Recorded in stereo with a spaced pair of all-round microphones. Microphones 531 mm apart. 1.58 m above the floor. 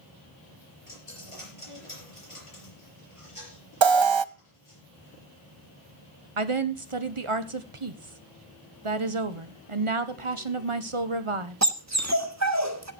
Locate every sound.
0.9 s a dropped coin: 70° left (ahead or behind), 4.5 m
3.8 s an alarm: 55° right (ahead or behind), 0.6 m
6.4 s a woman speaking: 65° right (ahead or behind), 1.3 m
11.6 s a dog barking: 30° right (ahead or behind), 1.2 m